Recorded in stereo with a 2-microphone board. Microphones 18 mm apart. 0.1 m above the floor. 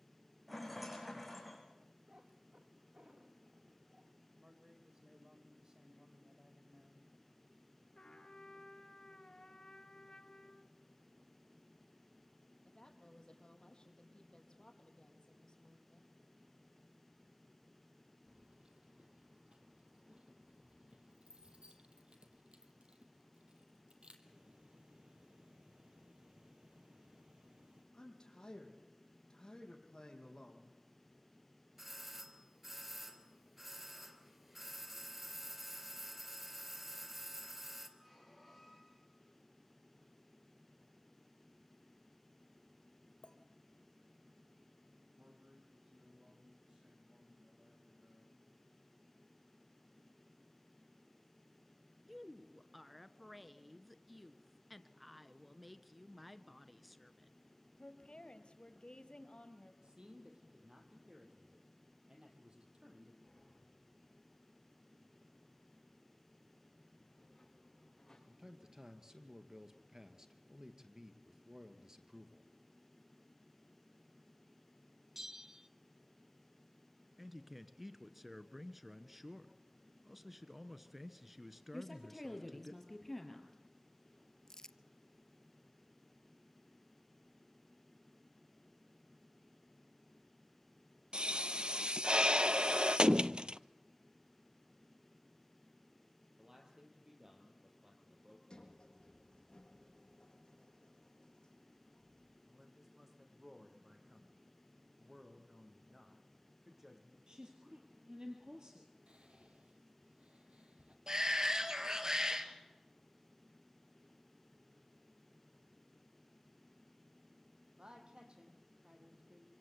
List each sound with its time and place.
0.5 s a rattle: 5° right (ahead or behind), 6.5 m
2.1 s a cat meowing: 55° right (ahead or behind), 4.5 m
4.4 s a man speaking: 40° right (ahead or behind), 4.5 m
8.0 s a trumpet: 45° left (ahead or behind), 1.6 m
12.7 s a woman speaking: 40° left (ahead or behind), 4 m
18.3 s keys jangling: 60° right (ahead or behind), 3 m
24.3 s a hiss: 60° right (ahead or behind), 2.5 m
27.9 s a man speaking: 35° left (ahead or behind), 5 m
31.8 s a doorbell: 10° right (ahead or behind), 2.5 m
38.0 s a squeak: 5° right (ahead or behind), 5.5 m
43.2 s a clink: 65° left (ahead or behind), 3 m
45.1 s a man speaking: 75° right (ahead or behind), 9.5 m
52.1 s a woman speaking: centre (ahead or behind), 1.1 m
57.8 s a woman speaking: 60° left (ahead or behind), 2.5 m
59.8 s a man speaking: 50° right (ahead or behind), 4.5 m
63.2 s a sliding door: 10° left (ahead or behind), 5.5 m
68.3 s a man speaking: 25° right (ahead or behind), 1.8 m
75.2 s a bell: 25° right (ahead or behind), 0.5 m
77.2 s a man speaking: 10° right (ahead or behind), 1.1 m
81.7 s a woman speaking: 10° left (ahead or behind), 3 m
84.5 s crumpling: 30° left (ahead or behind), 0.7 m
91.1 s a pop: 55° right (ahead or behind), 0.5 m
96.4 s a man speaking: 30° right (ahead or behind), 3.5 m
98.5 s a sliding door: 45° left (ahead or behind), 3.5 m
102.5 s a man speaking: 20° right (ahead or behind), 5.5 m
107.3 s a woman speaking: 40° right (ahead or behind), 2.5 m
109.1 s whispering: 70° right (ahead or behind), 2.5 m
111.1 s a shout: 30° right (ahead or behind), 1.9 m
117.8 s a woman speaking: 55° right (ahead or behind), 5 m